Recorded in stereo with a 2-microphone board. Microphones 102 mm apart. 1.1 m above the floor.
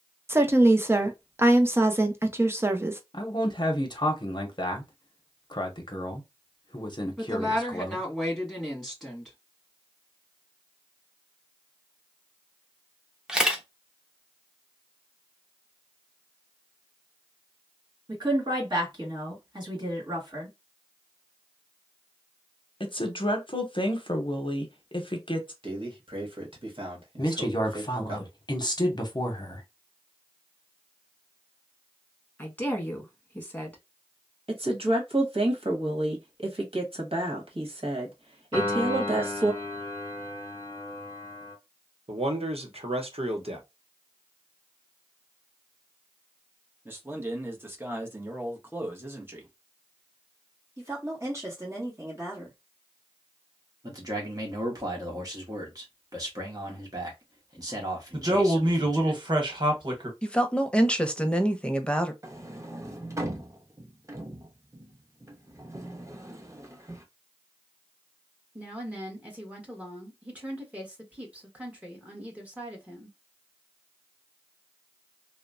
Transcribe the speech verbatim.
Certainly, sir. I am Sazen at your service. I won't have you talking like that, cried the girl, who was in a but curious glow. But the latter had not waited an instant. We couldn't ride back, you know, as we did at Rufford. It's a dreadful thing for Willie if it gets... Daily he prayed for it to be found. Mister York followed and stood before her. I dare you, he said. It's a dreadful thing for Willie if it gets about, he said. A tale of that sort... The Wonders of Terrestrial Depth. Miss Linden is disguised in your old clothes, isn't she? He felt no interest in anything about her. But the dragon made no reply to the horse's words, but sprang on his back and set off. The Joe will need a little fresh hop liquor. He felt no interest in anything about her. Now and then, as he went along, he turned to face the peeps of country on either side of him.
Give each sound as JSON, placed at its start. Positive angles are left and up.
{"t": 0.3, "sound": "a woman speaking", "side_deg": -25, "distance_m": 0.5}
{"t": 3.1, "sound": "a man speaking", "side_deg": 50, "distance_m": 0.8}
{"t": 7.2, "sound": "a woman speaking", "side_deg": 0, "distance_m": 1.7}
{"t": 13.3, "sound": "a camera shutter", "side_deg": -5, "distance_m": 0.6}
{"t": 18.1, "sound": "a woman speaking", "side_deg": -45, "distance_m": 2.0}
{"t": 22.8, "sound": "a woman speaking", "side_deg": 55, "distance_m": 0.8}
{"t": 25.6, "sound": "a man speaking", "side_deg": -55, "distance_m": 1.2}
{"t": 27.2, "sound": "a woman speaking", "side_deg": 45, "distance_m": 0.9}
{"t": 32.4, "sound": "a woman speaking", "side_deg": 15, "distance_m": 1.2}
{"t": 34.5, "sound": "a woman speaking", "side_deg": -65, "distance_m": 1.2}
{"t": 38.5, "sound": "a piano", "side_deg": -35, "distance_m": 2.0}
{"t": 42.1, "sound": "a man speaking", "side_deg": -75, "distance_m": 0.8}
{"t": 46.9, "sound": "a man speaking", "side_deg": -20, "distance_m": 0.9}
{"t": 50.8, "sound": "a woman speaking", "side_deg": -30, "distance_m": 1.3}
{"t": 53.8, "sound": "a man speaking", "side_deg": -35, "distance_m": 1.2}
{"t": 58.1, "sound": "a man speaking", "side_deg": -50, "distance_m": 1.0}
{"t": 60.2, "sound": "a woman speaking", "side_deg": 10, "distance_m": 0.5}
{"t": 62.2, "sound": "a sliding door", "side_deg": -30, "distance_m": 0.5}
{"t": 68.5, "sound": "a woman speaking", "side_deg": -15, "distance_m": 1.3}